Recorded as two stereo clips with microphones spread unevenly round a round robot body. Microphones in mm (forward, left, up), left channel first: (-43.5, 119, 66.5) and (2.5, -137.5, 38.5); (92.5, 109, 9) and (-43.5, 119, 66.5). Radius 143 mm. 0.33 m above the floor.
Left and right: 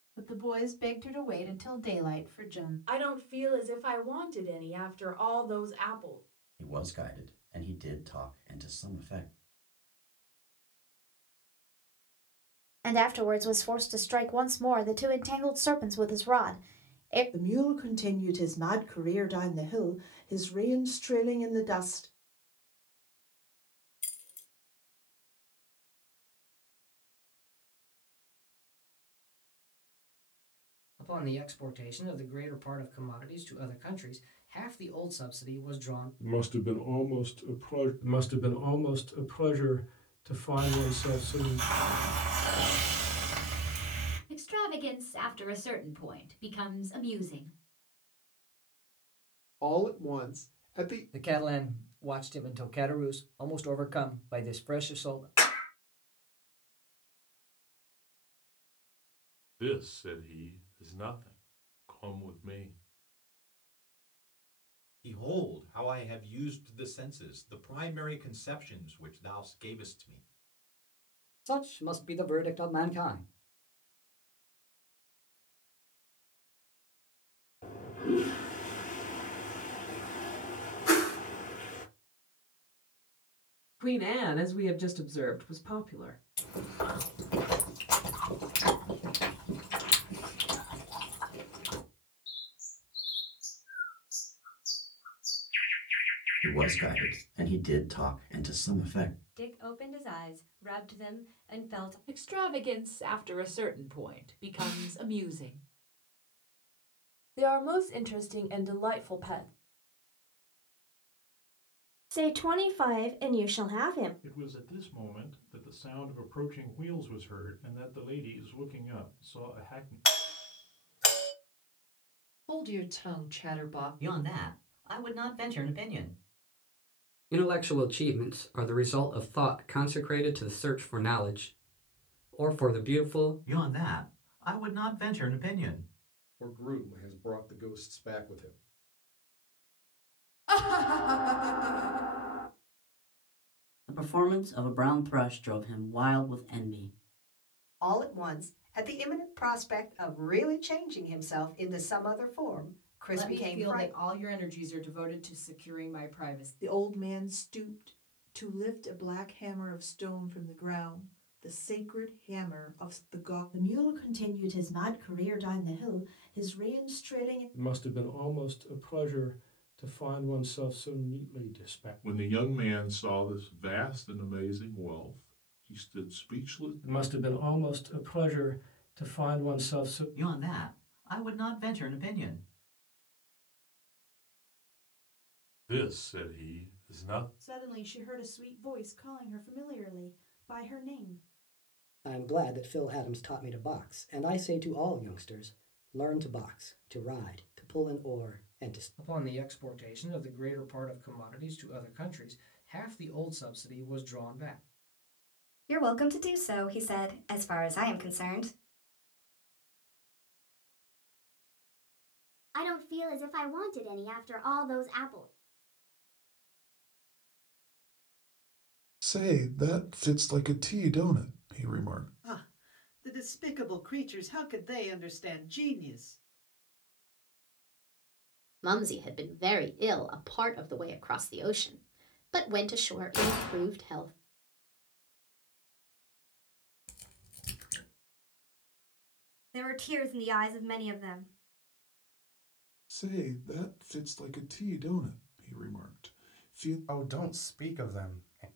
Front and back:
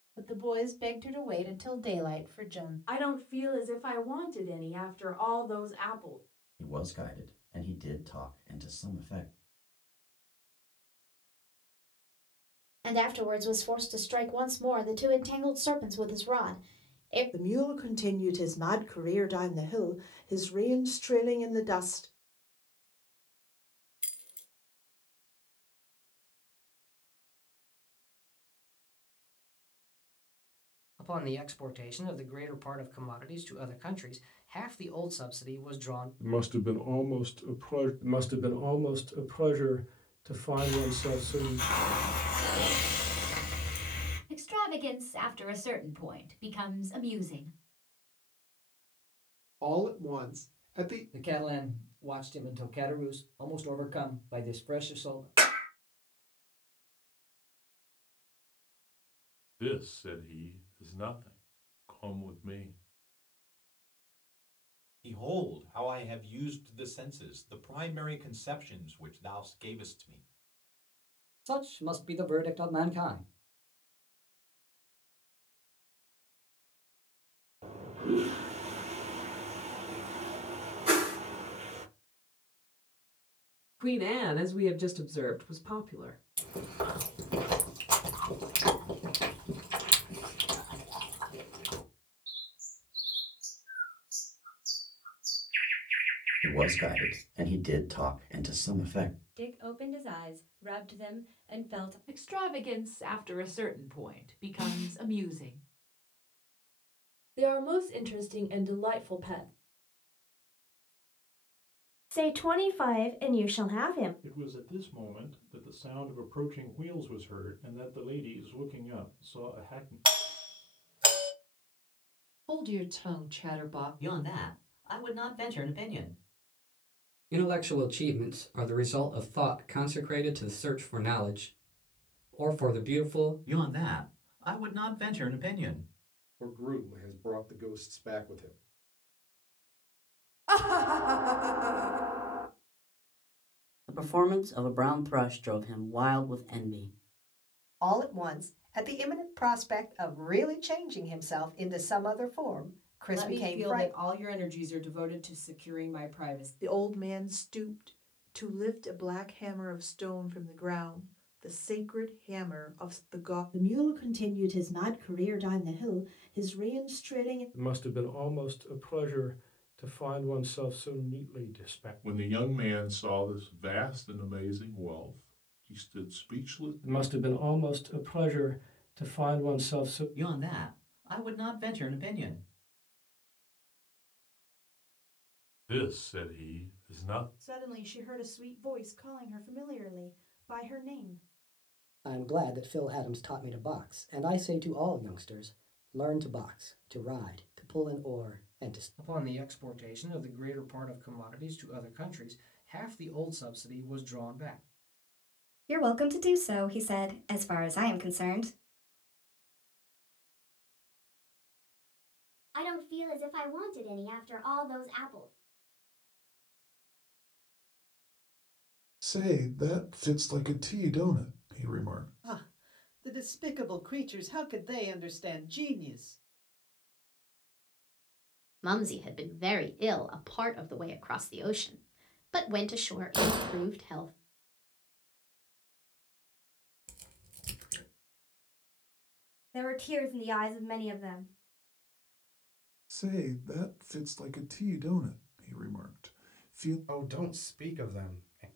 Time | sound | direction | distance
0.2 | a woman speaking | 120° left | 3 m
2.9 | a woman speaking | 35° right | 1.5 m
6.6 | a man speaking | 40° right | 1.9 m
12.8 | a woman speaking | 130° right | 0.9 m
17.3 | a woman speaking | 20° left | 1.2 m
24.0 | keys jangling | 50° left | 0.5 m
31.0 | a man speaking | 55° left | 1.4 m
36.2 | a man speaking | 50° left | 0.9 m
38.0 | a man speaking | 100° left | 2.5 m
40.6 | a hiss | 10° right | 1.6 m
44.3 | a woman speaking | 130° left | 3.5 m
49.6 | a woman speaking | 145° left | 0.8 m
51.1 | a man speaking | 150° right | 0.9 m
55.4 | a clap | 115° left | 3 m
59.6 | a man speaking | 5° right | 1.2 m
65.0 | a man speaking | 120° left | 3 m
71.5 | a man speaking | 130° left | 1.0 m
77.6 | a toilet flushing | 140° left | 0.6 m
80.9 | a whoosh | 120° left | 2.5 m
83.8 | a woman speaking | 120° left | 3 m
86.4 | chewing | 120° left | 3 m
92.3 | a bird | 150° left | 2.5 m
96.4 | a man speaking | 140° left | 3 m
99.4 | a woman speaking | 125° left | 2.5 m
102.1 | a woman speaking | 60° right | 0.9 m
104.6 | a snare drum | 15° right | 2 m
107.4 | a woman speaking | 175° left | 1.1 m
112.1 | a woman speaking | 25° right | 1.0 m
114.2 | a man speaking | 125° left | 2.5 m
120.0 | a doorbell | 110° left | 2.0 m
122.5 | a woman speaking | 110° left | 1.2 m
124.0 | a man speaking | 15° right | 1.9 m
127.3 | a man speaking | 170° right | 1.2 m
133.5 | a man speaking | 115° left | 3 m
136.4 | a man speaking | 145° left | 3 m
140.5 | laughter | 85° left | 1.1 m
143.9 | a man speaking | 95° left | 1.3 m
147.8 | a woman speaking | 105° left | 1.9 m
153.2 | a woman speaking | 130° left | 3 m
156.6 | a woman speaking | 55° left | 1.4 m
163.5 | a woman speaking | 130° left | 2.5 m
167.5 | a man speaking | 30° left | 1.2 m
172.0 | a man speaking | 135° left | 3 m
176.8 | a man speaking | 135° left | 2.5 m
180.2 | a man speaking | 115° left | 3 m
185.7 | a man speaking | 20° left | 1.7 m
187.4 | a woman speaking | 145° left | 2.5 m
192.1 | a man speaking | 110° left | 0.9 m
199.0 | a man speaking | 145° left | 2.5 m
205.7 | a woman speaking | 120° left | 1.7 m
212.5 | a woman speaking | 125° right | 1.2 m
219.0 | a man speaking | 105° right | 0.9 m
222.2 | a man speaking | 105° left | 1.4 m
228.6 | a woman speaking | 45° right | 0.9 m
233.1 | a gunshot | 105° left | 0.8 m
236.9 | a crack | 155° left | 0.9 m
239.5 | a woman speaking | 65° right | 1.4 m
242.9 | a man speaking | 65° left | 0.9 m
246.9 | a man speaking | straight behind | 0.9 m